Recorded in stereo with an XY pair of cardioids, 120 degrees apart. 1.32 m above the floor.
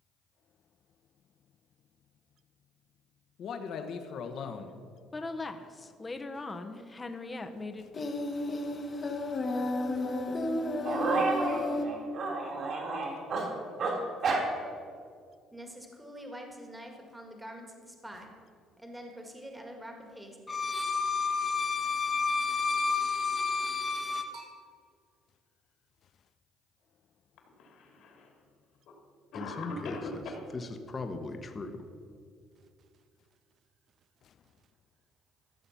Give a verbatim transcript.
Why did I leave her alone? But alas, later on, Henriette made it... Nessus coolly wiped his knife upon the garments of the spy, and then proceeded at a rapid pace. In some cases, this is probably true.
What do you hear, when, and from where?
3.4 s a man speaking: 55° left, 1.3 m
5.1 s a woman speaking: 20° left, 0.9 m
7.9 s singing: 30° left, 1.2 m
10.8 s a dog barking: 55° right, 2.5 m
15.5 s a woman speaking: 10° right, 1.7 m
20.5 s a violin: 20° left, 1.1 m
24.3 s a bell: 65° right, 4 m
27.4 s a cough: 70° left, 3 m
29.3 s a man speaking: 25° left, 1.0 m